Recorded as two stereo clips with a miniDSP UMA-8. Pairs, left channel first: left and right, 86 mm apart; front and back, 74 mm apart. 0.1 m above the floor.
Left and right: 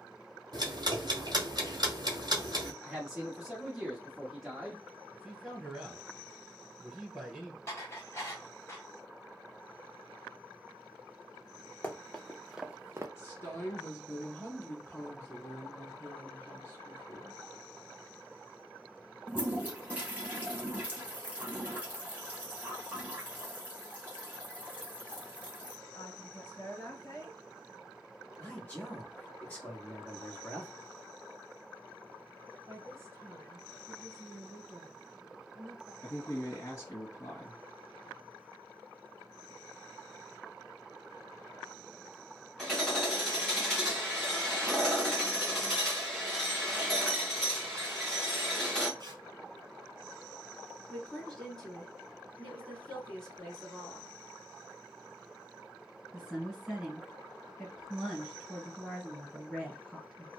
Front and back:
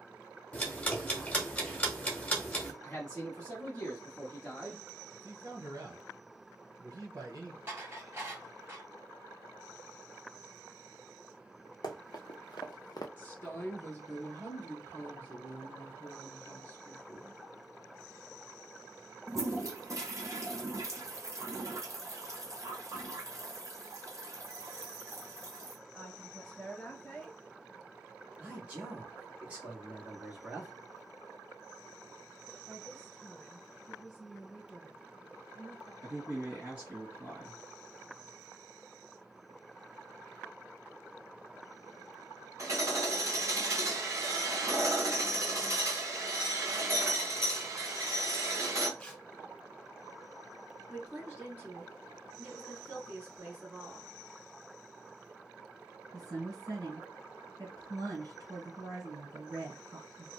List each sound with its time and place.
0.5 s ticking: 70° right, 1.0 m
2.8 s a man speaking: 15° right, 1.2 m
5.1 s a man speaking: straight behind, 1.6 m
7.7 s dishes clattering: 135° left, 1.2 m
11.8 s running footsteps: 20° left, 0.8 m; by 13.1 s 35° right, 0.5 m
13.2 s a woman speaking: 45° left, 1.4 m
19.3 s a toilet flushing: 160° right, 1.3 m
25.9 s a woman speaking: 65° left, 1.3 m
28.4 s a man speaking: 130° left, 1.5 m
32.7 s a woman speaking: 65° right, 1.6 m
36.0 s a man speaking: 115° left, 2 m
42.6 s hammering: 170° left, 1.8 m
49.0 s tearing paper: 75° right, 1.5 m
50.9 s a woman speaking: 160° left, 1.6 m
56.1 s a woman speaking: 175° right, 1.8 m